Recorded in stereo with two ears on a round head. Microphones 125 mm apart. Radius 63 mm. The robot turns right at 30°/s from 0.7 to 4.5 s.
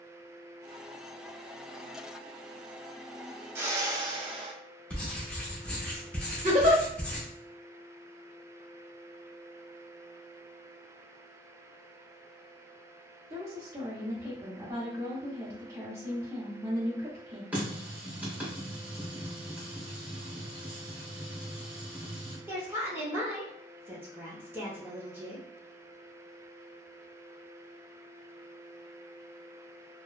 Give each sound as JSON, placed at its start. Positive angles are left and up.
{"t": 3.5, "sound": "a whoosh", "side_deg": -15, "distance_m": 0.5}
{"t": 4.9, "sound": "writing", "side_deg": 10, "distance_m": 0.9}
{"t": 6.4, "sound": "a giggle", "side_deg": -45, "distance_m": 0.9}
{"t": 13.3, "sound": "a woman speaking", "side_deg": -20, "distance_m": 0.7}
{"t": 17.5, "sound": "a running tap", "side_deg": -10, "distance_m": 1.0}
{"t": 22.5, "sound": "a woman speaking", "side_deg": -15, "distance_m": 1.0}